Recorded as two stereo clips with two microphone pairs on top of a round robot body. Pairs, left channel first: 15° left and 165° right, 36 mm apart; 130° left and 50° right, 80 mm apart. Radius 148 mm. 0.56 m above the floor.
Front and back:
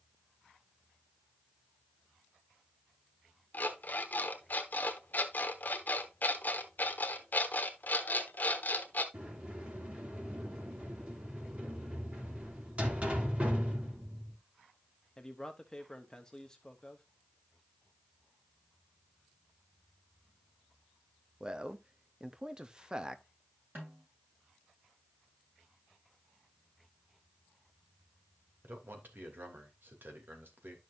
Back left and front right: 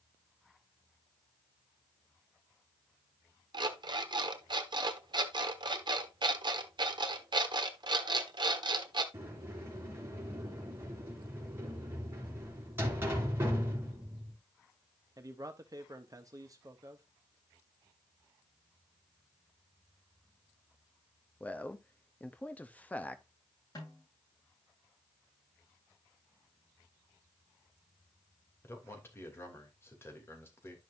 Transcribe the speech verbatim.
Have you brought the paper and pencil you spoke of? Well, in point of fact... I don't want to be a drummer, said Teddy earnestly.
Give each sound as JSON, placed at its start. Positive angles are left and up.
{"t": 3.5, "sound": "an alarm clock", "azimuth_deg": -25, "distance_m": 1.1}
{"t": 9.1, "sound": "a sliding door", "azimuth_deg": -115, "distance_m": 3.0}
{"t": 15.2, "sound": "a man speaking", "azimuth_deg": -60, "distance_m": 1.1}
{"t": 21.4, "sound": "a man speaking", "azimuth_deg": -165, "distance_m": 0.8}
{"t": 23.8, "sound": "a snare drum", "azimuth_deg": 170, "distance_m": 9.5}
{"t": 28.6, "sound": "a man speaking", "azimuth_deg": -170, "distance_m": 2.5}